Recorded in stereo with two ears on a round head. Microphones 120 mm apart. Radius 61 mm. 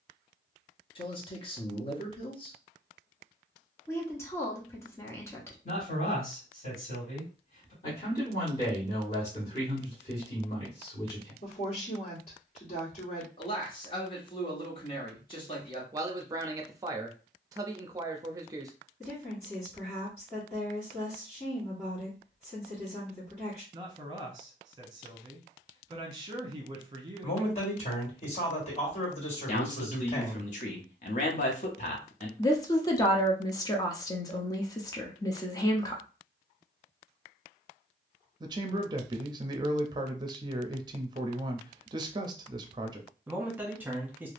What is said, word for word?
Shall us take some liver pills? We have been told, Princess Mary interrupted. Not for us, said Sylvie. I counted one day no less than three hundred fifty mice, which account. Before she went to Doctor Red. Alas, out of it flew a little canary, just like the other. While it was browning at the fire, Tubby inquired for his goose. The difference is, perhaps, that there is less shame about it, since it is under the protection. Not for us, said Sylvie. But I'm sure he would for you. The moment that he turned, he saw that the author of the disturbance was Duquesne from the tree and ran by a footpath. And this was the daughter of Mister Austen's only sister, Missus Hancock. The Chamber of Deputies, in the early part of this year, eighteen forty-one, discussed this project. The moment that he turned, he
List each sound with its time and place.
0.9 s a man speaking: 40° left (ahead or behind), 1.1 m
3.9 s a woman speaking: 20° left (ahead or behind), 1.0 m
5.7 s a man speaking: 55° left (ahead or behind), 2 m
7.8 s a man speaking: 35° left (ahead or behind), 1.5 m
11.4 s a woman speaking: 55° left (ahead or behind), 1.7 m
13.4 s a man speaking: 35° left (ahead or behind), 1.3 m
15.9 s a man speaking: 25° right (ahead or behind), 0.5 m
19.0 s a woman speaking: 20° left (ahead or behind), 1.5 m
23.7 s a man speaking: 30° right (ahead or behind), 1.1 m
27.2 s a man speaking: 50° left (ahead or behind), 2 m
29.5 s a man speaking: 60° left (ahead or behind), 1.1 m
32.4 s a woman speaking: 25° left (ahead or behind), 0.6 m
38.4 s a man speaking: 30° right (ahead or behind), 0.6 m
43.3 s a man speaking: 15° right (ahead or behind), 1.0 m